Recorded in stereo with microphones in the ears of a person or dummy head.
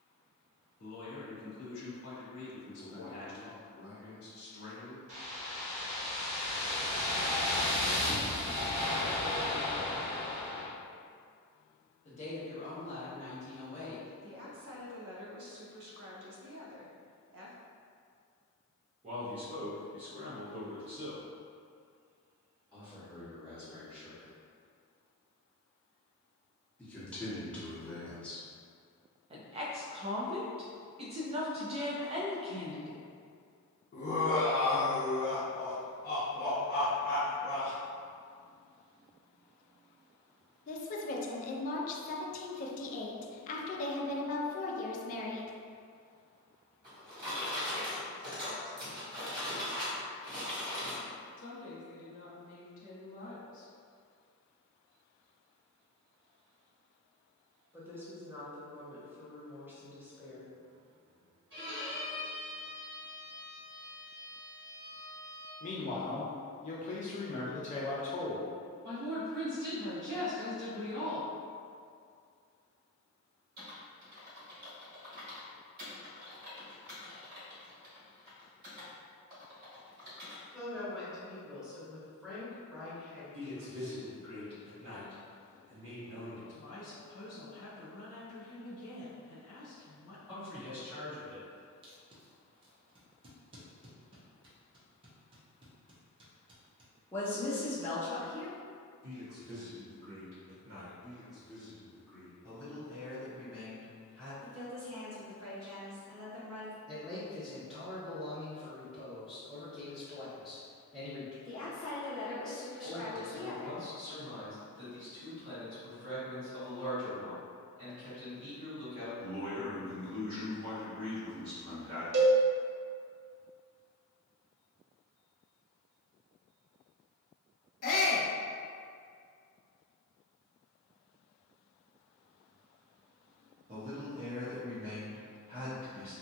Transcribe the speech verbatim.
The lawyer, in conclusion, quite agreed with Mister Plantagenet. Wagons straining. The date of your own letter, nineteen oh eight. The outside of the letter was superscribed as the other. F. While he spoke, he scrambled over the sill. Offer her your raspberry sherbet. He continued to advance. An ex-convict? It's enough to jam any candidate. This was written in March seventeen fifty-eight, after they had been about four years married. Some days they did not make ten miles. But this was not the moment for remorse and despair. Meanwhile, you're pleased to remember the tale I told. My Lord Prince did my jest, as did we all. Clodagh went to meet Wilson with frank right hand. Felix visited the grate at night and made known it. I suppose I'll have to run after him again and ask him what Humphrey has charge of it. Was Missus Beltrop here? Felix visited the grate at night. Felix visited the grate. The little heir that remained had filled his hands with the friend Janice and let them run. At length his intolerable longing for repose overcame his politeness, and he repeated. The outside of the letter was superscribed as the other. Once surmised that these two planets were fragments of a larger one, and kept an eager lookout. The lawyer, in conclusion, quite agreed with Mister Plantagenet.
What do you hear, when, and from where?
0.8 s a man speaking: 80° left, 1.2 m
2.8 s a man speaking: 50° left (ahead or behind), 0.8 m
5.1 s a whoosh: 75° right (ahead or behind), 1.2 m
12.1 s a woman speaking: 30° left (ahead or behind), 0.9 m
14.2 s a woman speaking: 65° right (ahead or behind), 0.6 m
19.0 s a man speaking: 30° right (ahead or behind), 0.7 m
22.7 s a man speaking: 20° right (ahead or behind), 1.3 m
26.8 s a man speaking: 5° left (ahead or behind), 0.8 m
29.3 s a woman speaking: 30° right (ahead or behind), 0.5 m
33.9 s laughter: 45° left (ahead or behind), 0.7 m
40.7 s a woman speaking: 45° left (ahead or behind), 0.5 m
46.8 s a drawer: 25° right (ahead or behind), 1.4 m
51.4 s a woman speaking: 40° left (ahead or behind), 1.0 m
57.7 s a woman speaking: 15° right (ahead or behind), 0.7 m
61.5 s a violin: 35° right (ahead or behind), 0.8 m
65.6 s a man speaking: 35° left (ahead or behind), 0.7 m
68.8 s a woman speaking: 55° right (ahead or behind), 1.0 m
73.6 s typing on a keyboard: 50° right (ahead or behind), 1.4 m
80.5 s a woman speaking: 5° right (ahead or behind), 1.2 m
83.3 s a man speaking: 65° right (ahead or behind), 1.1 m
86.5 s a woman speaking: 85° left, 1.0 m
90.3 s a man speaking: 10° right (ahead or behind), 1.4 m
91.8 s tape being pulled: 30° right (ahead or behind), 0.5 m
97.1 s a woman speaking: 5° left (ahead or behind), 0.6 m
99.0 s a man speaking: 85° right, 1.7 m
101.0 s a man speaking: 5° right (ahead or behind), 0.7 m
102.4 s a man speaking: 10° right (ahead or behind), 1.6 m
104.4 s a woman speaking: 80° right, 1.3 m
106.9 s a man speaking: centre (ahead or behind), 0.8 m
111.4 s a woman speaking: centre (ahead or behind), 0.8 m
112.8 s a man speaking: 70° right (ahead or behind), 1.7 m
119.2 s a man speaking: 70° right (ahead or behind), 1.1 m
122.1 s a cowbell: 65° right (ahead or behind), 0.6 m
127.8 s a shout: 45° left (ahead or behind), 1.0 m
133.7 s a man speaking: 30° right (ahead or behind), 0.7 m